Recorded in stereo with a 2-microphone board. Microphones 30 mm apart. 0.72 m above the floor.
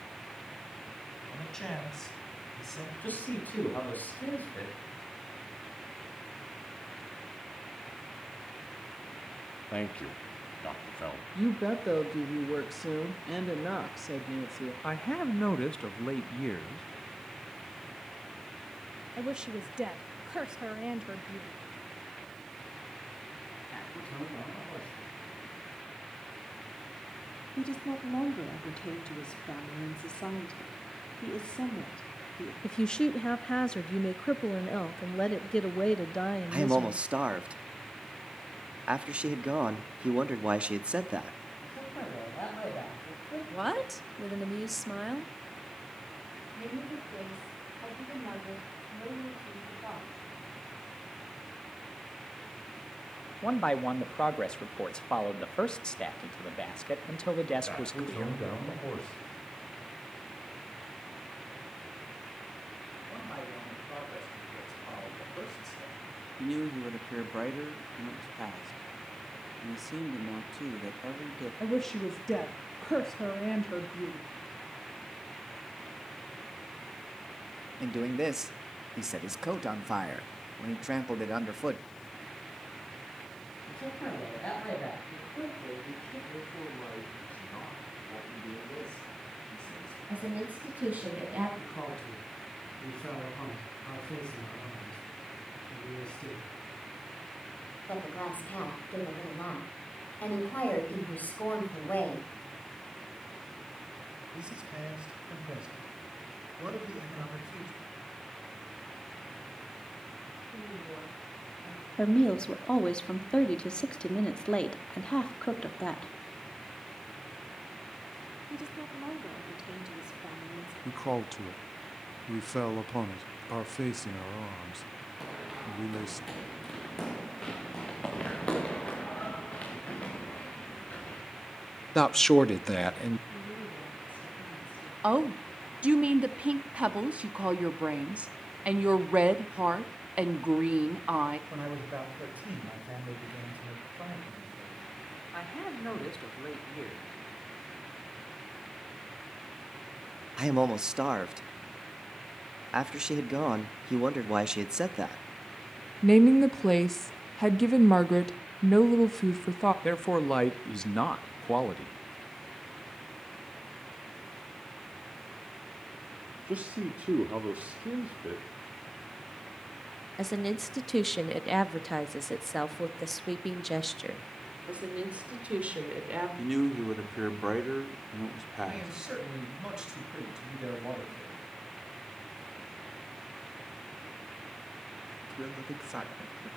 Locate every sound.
1.3 s a man speaking: 25° left (ahead or behind), 4.5 m; by 2.9 s 10° left (ahead or behind), 5.5 m
3.0 s a man speaking: 80° left, 5 m
9.7 s a man speaking: 45° left (ahead or behind), 1.1 m
11.3 s a woman speaking: centre (ahead or behind), 1.0 m
14.8 s a man speaking: 25° left (ahead or behind), 0.6 m
19.2 s a woman speaking: 25° right (ahead or behind), 0.8 m
23.7 s a man speaking: 45° left (ahead or behind), 7 m
27.6 s a woman speaking: 35° left (ahead or behind), 1.4 m
32.6 s a woman speaking: 30° left (ahead or behind), 0.6 m
36.5 s a man speaking: 45° right (ahead or behind), 0.9 m
41.6 s a man speaking: 80° left, 4 m
43.5 s a woman speaking: 5° left (ahead or behind), 1.0 m
46.5 s a woman speaking: 30° right (ahead or behind), 5.5 m
53.4 s a man speaking: 30° left (ahead or behind), 0.8 m
57.7 s a man speaking: 30° left (ahead or behind), 3 m
63.1 s a man speaking: 5° left (ahead or behind), 7.5 m
66.4 s a man speaking: 5° right (ahead or behind), 1.1 m
71.6 s a woman speaking: 15° left (ahead or behind), 1.2 m
77.8 s a man speaking: 10° right (ahead or behind), 0.9 m
83.7 s a man speaking: 55° left (ahead or behind), 6 m
86.3 s a man speaking: 65° left (ahead or behind), 7 m
88.3 s a man speaking: 40° left (ahead or behind), 7.5 m
90.1 s a woman speaking: 55° right (ahead or behind), 4.5 m
91.6 s a man speaking: 30° left (ahead or behind), 7.5 m
97.9 s a woman speaking: 75° left (ahead or behind), 4.5 m
104.3 s a man speaking: 35° right (ahead or behind), 4 m
110.5 s a woman speaking: 15° right (ahead or behind), 4.5 m
112.0 s a woman speaking: 40° left (ahead or behind), 1.4 m
118.5 s a woman speaking: 35° right (ahead or behind), 2 m
120.8 s a man speaking: centre (ahead or behind), 0.6 m
125.2 s running footsteps: 5° right (ahead or behind), 4.5 m; by 131.2 s 70° left (ahead or behind), 6 m
131.9 s a man speaking: 10° left (ahead or behind), 0.6 m
133.3 s a woman speaking: 80° left, 8.5 m
135.0 s a woman speaking: 45° right (ahead or behind), 0.9 m
141.5 s a man speaking: 55° right (ahead or behind), 3 m
145.3 s a man speaking: 25° left (ahead or behind), 2.5 m
150.4 s a man speaking: 20° right (ahead or behind), 0.7 m
156.0 s a woman speaking: 10° left (ahead or behind), 0.7 m
159.8 s a man speaking: 20° left (ahead or behind), 0.7 m
166.5 s a man speaking: 60° right (ahead or behind), 1.1 m
170.2 s a woman speaking: 5° left (ahead or behind), 0.9 m
174.7 s a woman speaking: 45° right (ahead or behind), 3 m
176.4 s a man speaking: 10° right (ahead or behind), 1.7 m
178.7 s a man speaking: 25° right (ahead or behind), 4.5 m
185.1 s a man speaking: 15° right (ahead or behind), 1.3 m